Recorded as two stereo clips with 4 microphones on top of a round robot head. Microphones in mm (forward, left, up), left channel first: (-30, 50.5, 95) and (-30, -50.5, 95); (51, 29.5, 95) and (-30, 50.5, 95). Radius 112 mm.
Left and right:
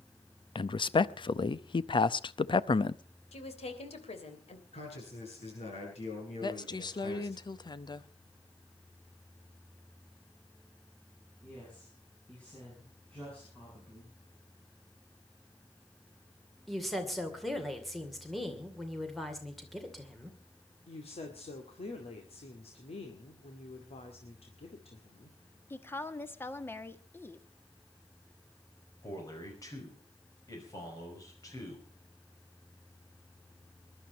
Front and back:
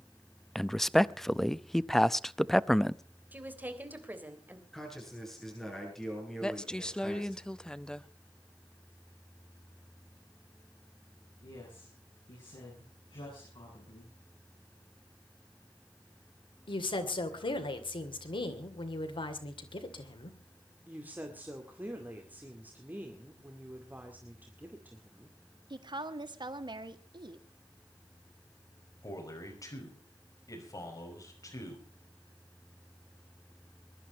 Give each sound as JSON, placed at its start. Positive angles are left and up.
{"t": 0.6, "sound": "a man speaking", "azimuth_deg": 70, "distance_m": 0.7}
{"t": 3.3, "sound": "a woman speaking", "azimuth_deg": 100, "distance_m": 3.0}
{"t": 4.7, "sound": "a man speaking", "azimuth_deg": 70, "distance_m": 9.0}
{"t": 6.4, "sound": "a woman speaking", "azimuth_deg": 65, "distance_m": 1.0}
{"t": 11.4, "sound": "a woman speaking", "azimuth_deg": 15, "distance_m": 8.5}
{"t": 16.7, "sound": "a woman speaking", "azimuth_deg": 0, "distance_m": 2.5}
{"t": 20.9, "sound": "a woman speaking", "azimuth_deg": 95, "distance_m": 2.5}
{"t": 25.7, "sound": "a woman speaking", "azimuth_deg": 155, "distance_m": 1.7}
{"t": 29.0, "sound": "a man speaking", "azimuth_deg": 35, "distance_m": 5.5}